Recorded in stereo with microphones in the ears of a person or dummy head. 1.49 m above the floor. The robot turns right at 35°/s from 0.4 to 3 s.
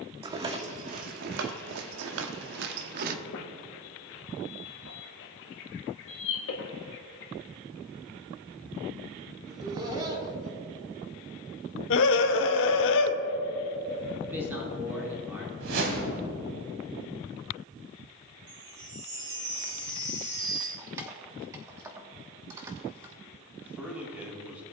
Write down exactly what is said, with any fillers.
Please not bored anymore.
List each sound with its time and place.
0.2 s a rattle: 30° right (ahead or behind), 0.8 m; by 3.2 s 55° right (ahead or behind), 0.8 m
3.3 s a squeak: 60° left (ahead or behind), 1.0 m
9.4 s laughter: 25° right (ahead or behind), 3 m
11.9 s a scream: 70° left (ahead or behind), 1.0 m
14.3 s a man speaking: 15° right (ahead or behind), 3.5 m
15.6 s a whoosh: 70° right (ahead or behind), 1.7 m
18.5 s a chime: 35° right (ahead or behind), 1.6 m
20.8 s keys jangling: 20° right (ahead or behind), 1.1 m
23.6 s a man speaking: 10° right (ahead or behind), 2.5 m